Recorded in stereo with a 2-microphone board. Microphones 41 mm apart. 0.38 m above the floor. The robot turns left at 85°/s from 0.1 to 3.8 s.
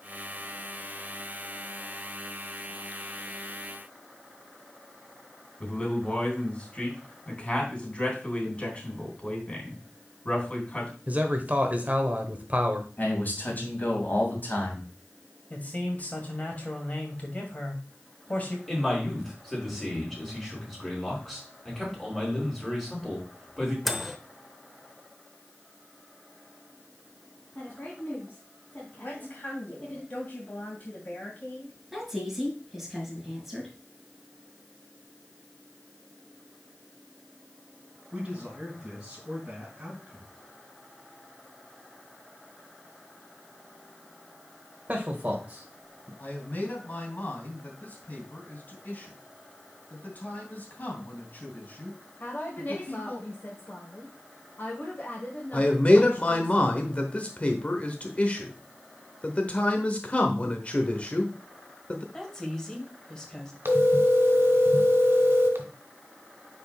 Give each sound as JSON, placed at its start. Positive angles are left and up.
{"t": 5.6, "sound": "a man speaking", "side_deg": 25, "distance_m": 3.0}
{"t": 11.1, "sound": "a man speaking", "side_deg": -40, "distance_m": 1.1}
{"t": 13.0, "sound": "a man speaking", "side_deg": 50, "distance_m": 3.0}
{"t": 15.5, "sound": "a man speaking", "side_deg": 40, "distance_m": 2.5}
{"t": 18.7, "sound": "a man speaking", "side_deg": 10, "distance_m": 4.5}
{"t": 23.9, "sound": "a microwave", "side_deg": -5, "distance_m": 0.8}
{"t": 27.6, "sound": "a woman speaking", "side_deg": 35, "distance_m": 2.5}
{"t": 29.0, "sound": "a woman speaking", "side_deg": 50, "distance_m": 2.5}
{"t": 31.9, "sound": "a woman speaking", "side_deg": 5, "distance_m": 4.5}
{"t": 38.1, "sound": "a man speaking", "side_deg": -25, "distance_m": 3.0}
{"t": 44.9, "sound": "a man speaking", "side_deg": -40, "distance_m": 1.6}
{"t": 46.2, "sound": "a man speaking", "side_deg": 40, "distance_m": 2.5}
{"t": 52.2, "sound": "a woman speaking", "side_deg": 35, "distance_m": 1.8}
{"t": 55.5, "sound": "a man speaking", "side_deg": 30, "distance_m": 1.0}
{"t": 62.1, "sound": "a woman speaking", "side_deg": 15, "distance_m": 2.0}
{"t": 63.6, "sound": "a phone ringing", "side_deg": -70, "distance_m": 1.8}